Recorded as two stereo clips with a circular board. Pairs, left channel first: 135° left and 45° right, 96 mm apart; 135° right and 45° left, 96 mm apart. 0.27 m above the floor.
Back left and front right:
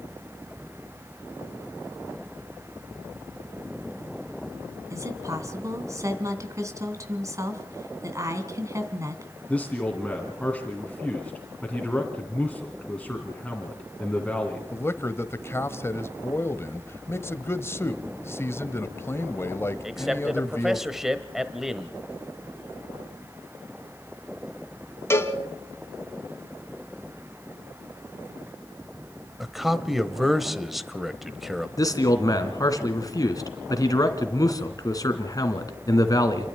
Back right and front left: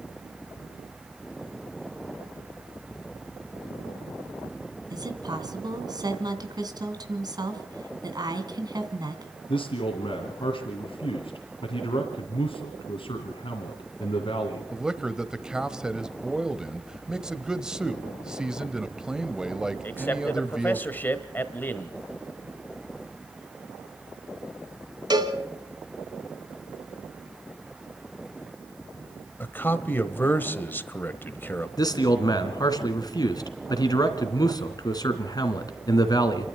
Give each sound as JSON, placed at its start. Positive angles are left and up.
{"t": 4.9, "sound": "a woman speaking", "azimuth_deg": 10, "distance_m": 2.5}
{"t": 9.5, "sound": "a man speaking", "azimuth_deg": -145, "distance_m": 2.5}
{"t": 14.7, "sound": "a man speaking", "azimuth_deg": 120, "distance_m": 1.0}
{"t": 19.8, "sound": "a man speaking", "azimuth_deg": -125, "distance_m": 1.1}
{"t": 25.1, "sound": "a cowbell", "azimuth_deg": 75, "distance_m": 1.5}
{"t": 29.4, "sound": "a man speaking", "azimuth_deg": -130, "distance_m": 1.0}
{"t": 31.8, "sound": "a man speaking", "azimuth_deg": -175, "distance_m": 2.0}